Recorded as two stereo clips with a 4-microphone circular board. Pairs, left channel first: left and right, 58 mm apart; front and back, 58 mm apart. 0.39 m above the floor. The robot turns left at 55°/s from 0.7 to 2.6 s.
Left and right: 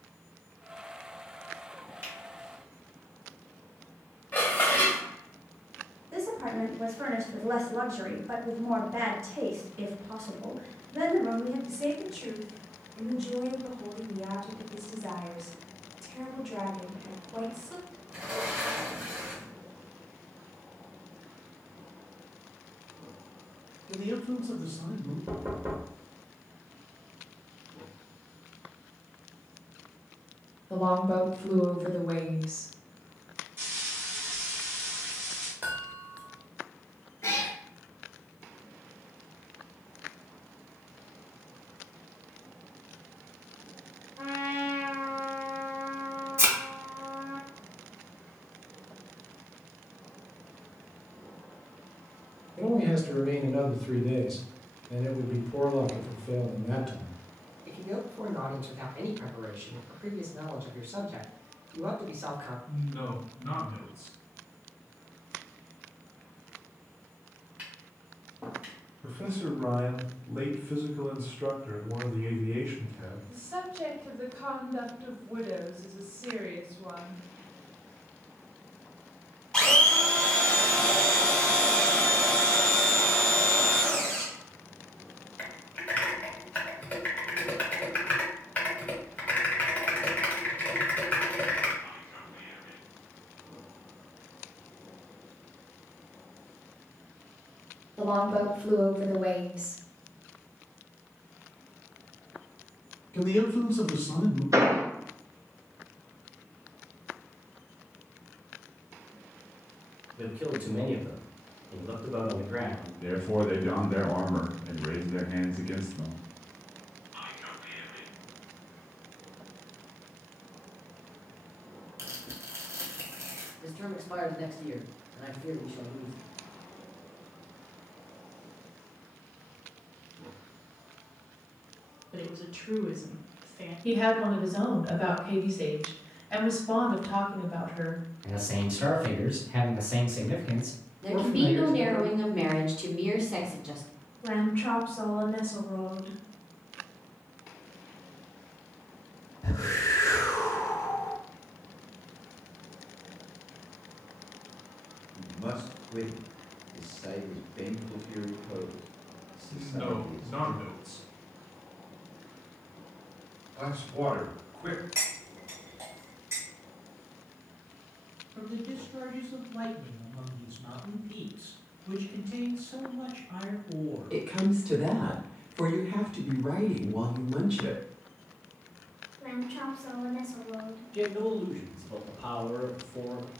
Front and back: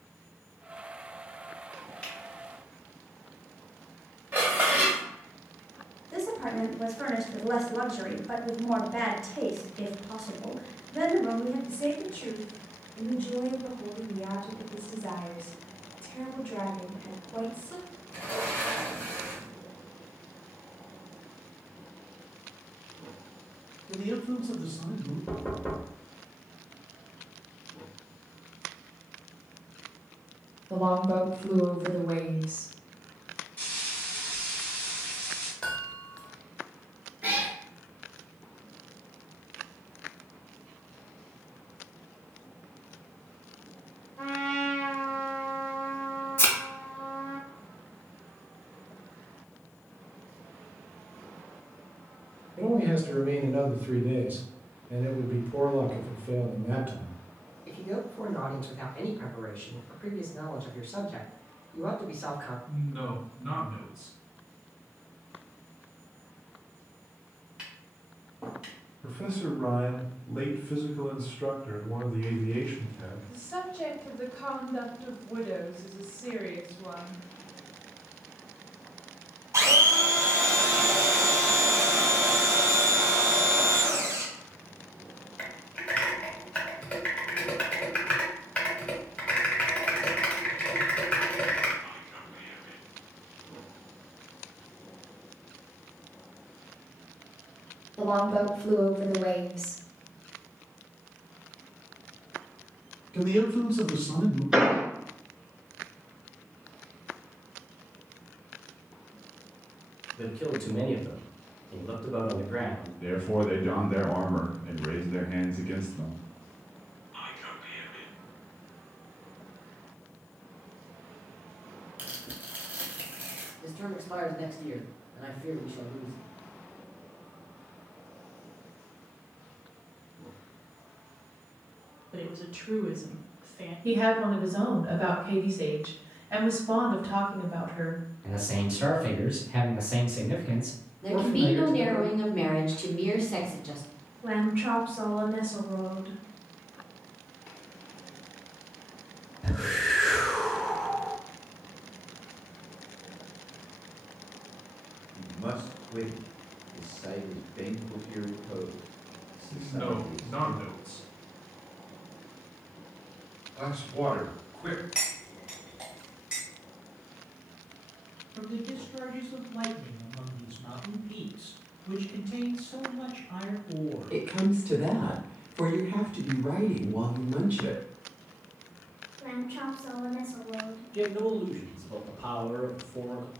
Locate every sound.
2.0 s a finger snap: 70° right, 1.9 m; by 2.2 s 75° right, 1.9 m
4.3 s dishes clattering: 135° left, 1.0 m
6.1 s a woman speaking: 95° right, 1.9 m
11.7 s a woman speaking: 5° right, 1.2 m
18.1 s a sliding door: 35° right, 1.4 m
23.9 s a man speaking: 100° left, 1.2 m
25.3 s knocking: 75° right, 0.8 m
30.7 s a woman speaking: 150° left, 1.3 m
33.6 s frying: 55° right, 1.3 m
35.6 s a chime: 65° right, 0.7 m
37.2 s a cat meowing: 120° left, 0.8 m
44.2 s a trumpet: 60° right, 0.9 m
46.4 s a thud: 45° right, 0.8 m
52.6 s a man speaking: 170° left, 0.9 m
57.7 s a man speaking: 60° right, 0.9 m
62.7 s a man speaking: 105° left, 1.9 m
67.6 s tapping: 120° right, 1.2 m
69.0 s a man speaking: 55° right, 1.8 m
73.3 s a woman speaking: 65° right, 1.7 m
79.5 s a blender: 160° left, 1.7 m
85.4 s typing on a keyboard: 50° left, 0.9 m
91.8 s whispering: 85° left, 1.6 m
98.0 s a woman speaking: 55° right, 1.0 m
103.1 s a man speaking: 120° left, 1.5 m
104.5 s an explosion: 105° right, 0.8 m
110.2 s a man speaking: 65° right, 0.9 m
113.0 s a man speaking: 45° left, 1.0 m
117.1 s whispering: 65° right, 0.9 m
122.0 s tearing paper: 120° right, 0.8 m
123.6 s a man speaking: 145° left, 0.9 m
132.1 s a woman speaking: 140° right, 1.3 m
133.8 s a woman speaking: 160° left, 2.0 m
138.2 s a man speaking: 135° right, 1.4 m
141.0 s a woman speaking: 40° right, 0.8 m
144.2 s a woman speaking: 140° left, 1.7 m
149.4 s a whoosh: 90° left, 0.5 m
155.2 s a man speaking: 170° left, 1.1 m
159.5 s a man speaking: 5° left, 0.9 m
163.6 s a man speaking: 95° right, 1.9 m
164.9 s cutlery clinking: 110° right, 1.0 m
168.3 s a man speaking: 70° right, 1.8 m
174.1 s a woman speaking: 155° right, 1.2 m
179.2 s a woman speaking: 155° left, 1.8 m
180.9 s a man speaking: 170° left, 1.1 m